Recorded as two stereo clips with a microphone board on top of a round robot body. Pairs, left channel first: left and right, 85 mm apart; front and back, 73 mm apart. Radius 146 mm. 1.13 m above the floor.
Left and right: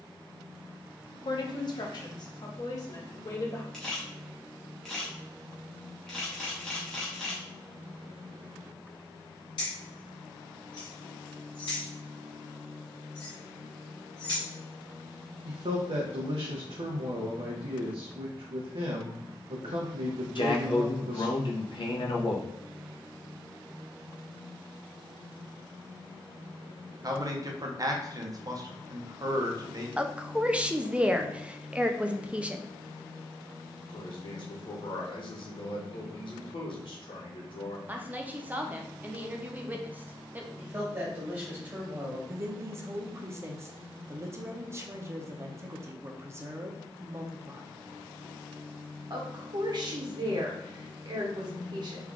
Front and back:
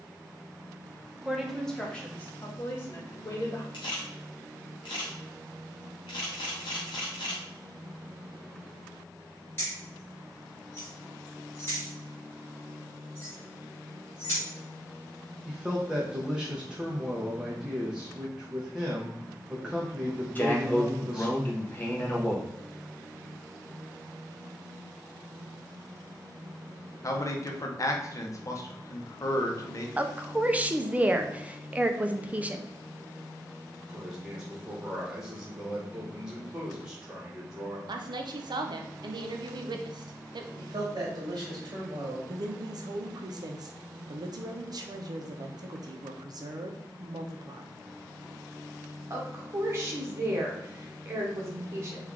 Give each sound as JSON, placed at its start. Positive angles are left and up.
{"t": 1.1, "sound": "a woman speaking", "azimuth_deg": 100, "distance_m": 1.0}
{"t": 3.7, "sound": "a camera shutter", "azimuth_deg": 5, "distance_m": 0.7}
{"t": 9.6, "sound": "keys jangling", "azimuth_deg": 60, "distance_m": 1.4}
{"t": 15.4, "sound": "a man speaking", "azimuth_deg": -100, "distance_m": 0.6}
{"t": 20.4, "sound": "a man speaking", "azimuth_deg": 65, "distance_m": 0.9}
{"t": 27.0, "sound": "a man speaking", "azimuth_deg": -45, "distance_m": 0.7}
{"t": 30.0, "sound": "a woman speaking", "azimuth_deg": -145, "distance_m": 0.5}
{"t": 33.9, "sound": "a man speaking", "azimuth_deg": 100, "distance_m": 1.3}
{"t": 37.9, "sound": "a woman speaking", "azimuth_deg": -160, "distance_m": 0.6}
{"t": 40.6, "sound": "a man speaking", "azimuth_deg": -145, "distance_m": 1.1}
{"t": 42.3, "sound": "a woman speaking", "azimuth_deg": -150, "distance_m": 0.6}
{"t": 49.1, "sound": "a woman speaking", "azimuth_deg": -125, "distance_m": 1.1}